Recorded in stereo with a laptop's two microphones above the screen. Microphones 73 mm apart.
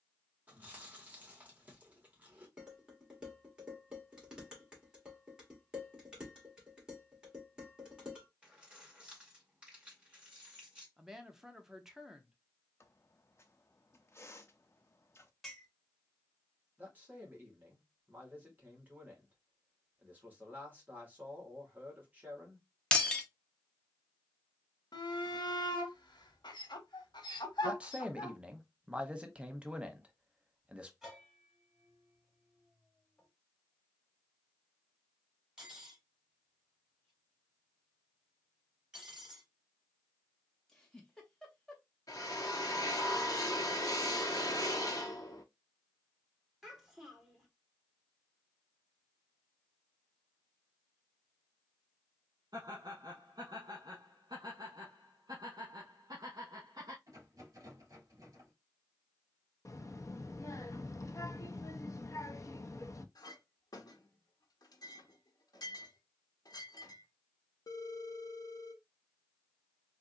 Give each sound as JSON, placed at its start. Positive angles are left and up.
{"t": 0.5, "sound": "chewing", "side_deg": -20, "distance_m": 2.0}
{"t": 2.6, "sound": "dishes clattering", "side_deg": -15, "distance_m": 2.0}
{"t": 8.4, "sound": "keys jangling", "side_deg": -15, "distance_m": 2.5}
{"t": 11.0, "sound": "a woman speaking", "side_deg": -5, "distance_m": 0.8}
{"t": 12.8, "sound": "a squeak", "side_deg": 35, "distance_m": 0.6}
{"t": 15.4, "sound": "a clink", "side_deg": 0, "distance_m": 2.0}
{"t": 16.8, "sound": "a man speaking", "side_deg": -25, "distance_m": 2.0}
{"t": 22.9, "sound": "breaking glass", "side_deg": 15, "distance_m": 1.0}
{"t": 24.9, "sound": "a shout", "side_deg": 80, "distance_m": 1.2}
{"t": 27.6, "sound": "a man speaking", "side_deg": -15, "distance_m": 0.6}
{"t": 31.0, "sound": "a bell", "side_deg": -5, "distance_m": 2.5}
{"t": 35.6, "sound": "cutlery clinking", "side_deg": -10, "distance_m": 3.0}
{"t": 40.7, "sound": "a giggle", "side_deg": 5, "distance_m": 1.5}
{"t": 42.1, "sound": "a drill", "side_deg": 50, "distance_m": 1.3}
{"t": 46.6, "sound": "a child speaking", "side_deg": -5, "distance_m": 2.0}
{"t": 52.5, "sound": "laughter", "side_deg": -60, "distance_m": 1.2}
{"t": 57.1, "sound": "a rattle", "side_deg": -50, "distance_m": 2.5}
{"t": 59.6, "sound": "a child speaking", "side_deg": 45, "distance_m": 0.8}
{"t": 63.1, "sound": "a clink", "side_deg": 65, "distance_m": 1.4}
{"t": 67.7, "sound": "a phone ringing", "side_deg": 65, "distance_m": 0.6}